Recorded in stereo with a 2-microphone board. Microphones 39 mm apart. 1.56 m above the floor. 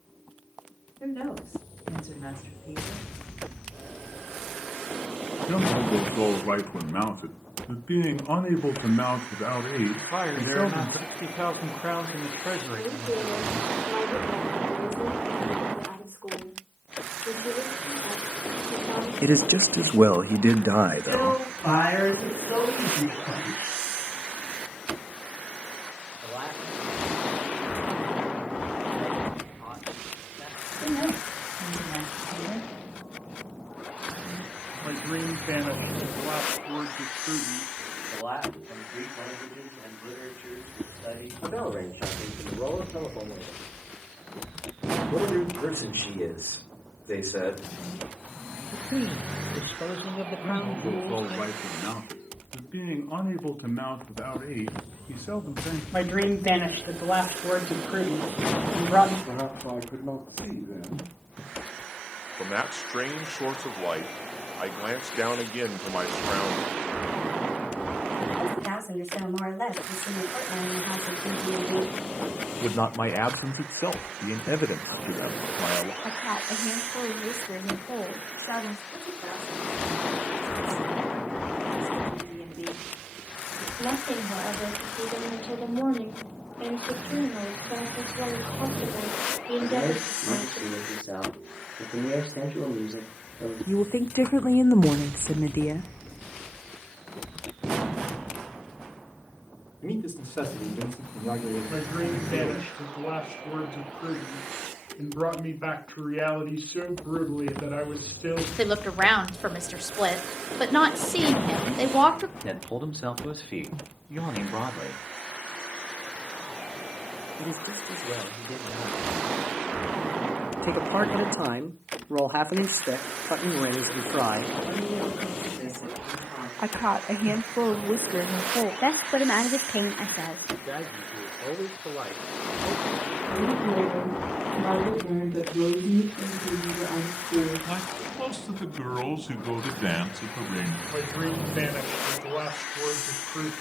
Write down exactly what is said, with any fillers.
Who knows? Answered Master Peter. Some uncles go right when mounted, but being unable to mount without aid, fire there are not fifty thousand crowns in the treasury. It is just as well he did die, though. Fire is so easy. My dream vanished as the last words of prudence. The Latin and Greek languages and literatures we studied. A bell rang shocking from the roll of telephone wires. What a rude person she is, they said. The queen, disposing of the crown jewels. Right and mounted. But being unable to mount without aid, he seldom thanked. My dream vanished at the last words of prudence. And brought perhaps I could not see then. From that strange source of light, I glanced down again to my surroundings. fifty thousand or so, more or less, was in the courtyard in the house of King G. Would not my absence itself be an evidence to them? My a cat, a handful of whiskers and cold, seven fifty thousand. Nothing, however, could be done until the morning, and Citrino, fast as well as possible, he endeavored to find himself with the mere sensual music. You will think differently in the morning, said Medea. Meet this necessity, Vincent inaugurated. My dream vanished with the last words of prudence and brought me back to reality so brutally that I was still... They looked around for Mister Split, but not seeing him, they walked... Ned pulled himself to his feet, yawning broadly. It is just as well he did not. Take a part at a time, roll half an inch thick, cut in rings, and fry. I caught a handful of whiskers and cold. Best put him out of his pain, I said. Daggy was always polite. Margaret learned that Rosie and Judy were unschooled. Like most of the girls who go to dance at the ring. My dream vanished with the last words of truth.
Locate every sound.
1.0 s a woman speaking: 85° left, 5 m
5.5 s a man speaking: 75° left (ahead or behind), 1.3 m
10.0 s a man speaking: 40° left (ahead or behind), 1.5 m
12.8 s a woman speaking: 60° left (ahead or behind), 5.5 m
19.2 s a man speaking: 75° right (ahead or behind), 0.5 m
20.9 s a woman speaking: 50° left (ahead or behind), 5 m
26.2 s a man speaking: 35° left (ahead or behind), 2 m
30.8 s a woman speaking: 60° left (ahead or behind), 8.5 m
34.8 s a man speaking: 55° right (ahead or behind), 0.8 m
38.1 s a man speaking: 85° left, 6 m
41.4 s a man speaking: 70° left (ahead or behind), 4.5 m
45.1 s a man speaking: 85° left, 7 m
48.7 s a man speaking: 40° left (ahead or behind), 0.8 m
50.4 s a man speaking: 55° left (ahead or behind), 1.5 m
55.9 s a man speaking: 50° left (ahead or behind), 2.5 m
59.3 s a man speaking: 50° left (ahead or behind), 1.6 m
62.4 s a man speaking: 5° left (ahead or behind), 0.6 m
68.4 s a woman speaking: 80° left, 8.5 m
72.6 s a man speaking: 70° left (ahead or behind), 0.6 m
76.0 s a woman speaking: 75° left (ahead or behind), 1.5 m
78.9 s a woman speaking: 80° left, 6 m
83.8 s a woman speaking: 40° left (ahead or behind), 6 m
89.6 s a man speaking: 20° left (ahead or behind), 3.5 m
93.7 s a woman speaking: 75° left (ahead or behind), 0.5 m
99.8 s a man speaking: 55° left (ahead or behind), 2.5 m
101.7 s a man speaking: 30° left (ahead or behind), 4.5 m
108.6 s a woman speaking: centre (ahead or behind), 1.1 m
112.4 s a man speaking: 25° left (ahead or behind), 1.3 m
117.4 s a man speaking: 70° left (ahead or behind), 1.1 m
120.6 s a man speaking: 70° right (ahead or behind), 0.7 m
124.6 s a woman speaking: 75° left (ahead or behind), 7 m
126.6 s a woman speaking: 50° right (ahead or behind), 0.5 m
128.8 s a woman speaking: 45° left (ahead or behind), 0.5 m
130.6 s a man speaking: 30° right (ahead or behind), 0.8 m
133.3 s a woman speaking: 25° left (ahead or behind), 4 m
137.7 s a man speaking: 5° right (ahead or behind), 1.1 m
140.9 s a man speaking: 10° left (ahead or behind), 1.5 m